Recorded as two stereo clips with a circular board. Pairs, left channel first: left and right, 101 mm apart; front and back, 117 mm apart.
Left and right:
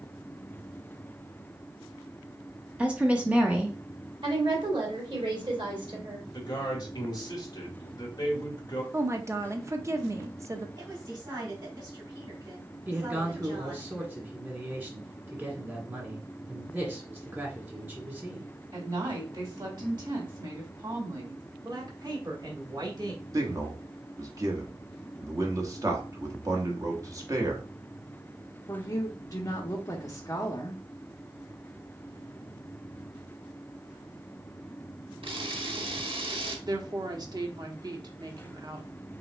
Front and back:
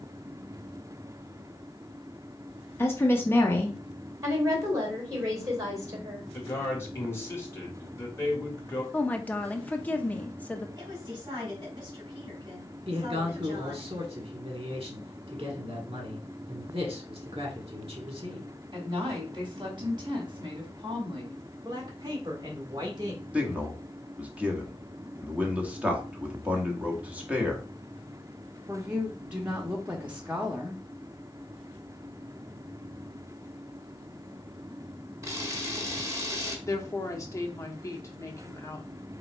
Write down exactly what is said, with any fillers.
As for Miss Mary, having read the letter, he raised his eyes to her. The guards insisted that they would go. Oh, my darling, forgive me, said the... It was decided that Mister Peterkin... He had gone through John. all sorts of humiliation to get him that money, and this was the gratitude she received. At night, they slept in tents made of palm leaf. Black paper and white ink. Signal was given, and the windlass stopped with abundant rope to spare. For you do not look like a scholar. Therefore I stayed my feet to make him out.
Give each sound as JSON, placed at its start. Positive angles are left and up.
{"t": 2.8, "sound": "a woman speaking", "azimuth_deg": -35, "distance_m": 1.1}
{"t": 4.2, "sound": "a woman speaking", "azimuth_deg": -125, "distance_m": 2.5}
{"t": 6.3, "sound": "a man speaking", "azimuth_deg": 60, "distance_m": 1.8}
{"t": 8.9, "sound": "a woman speaking", "azimuth_deg": -65, "distance_m": 0.6}
{"t": 10.8, "sound": "a woman speaking", "azimuth_deg": -135, "distance_m": 3.0}
{"t": 12.9, "sound": "a man speaking", "azimuth_deg": -155, "distance_m": 1.6}
{"t": 18.7, "sound": "a woman speaking", "azimuth_deg": -135, "distance_m": 2.5}
{"t": 21.6, "sound": "a man speaking", "azimuth_deg": -130, "distance_m": 1.3}
{"t": 23.3, "sound": "a man speaking", "azimuth_deg": -110, "distance_m": 1.1}
{"t": 28.7, "sound": "a woman speaking", "azimuth_deg": 110, "distance_m": 0.7}
{"t": 35.2, "sound": "a camera shutter", "azimuth_deg": -115, "distance_m": 1.0}
{"t": 36.7, "sound": "a woman speaking", "azimuth_deg": -55, "distance_m": 0.9}